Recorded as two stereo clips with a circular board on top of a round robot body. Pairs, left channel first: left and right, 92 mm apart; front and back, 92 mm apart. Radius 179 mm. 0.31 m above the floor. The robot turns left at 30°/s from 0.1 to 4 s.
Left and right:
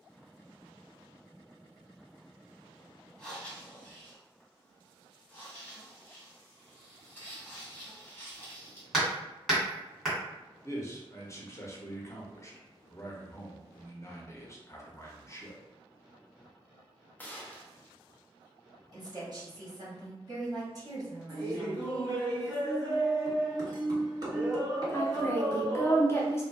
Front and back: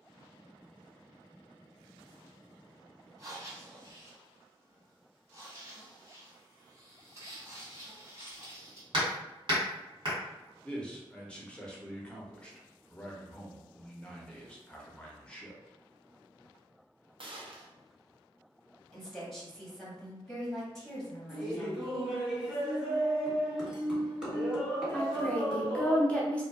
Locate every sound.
3.2 s breathing: 170° left, 1.6 m; by 8.8 s 145° left, 1.6 m
8.9 s hammering: straight behind, 1.9 m
10.6 s a man speaking: 70° left, 0.9 m
17.2 s a gunshot: 160° left, 0.6 m
18.9 s a woman speaking: 80° right, 1.5 m
21.3 s laughter: 100° right, 1.9 m
24.9 s a woman speaking: 65° left, 0.9 m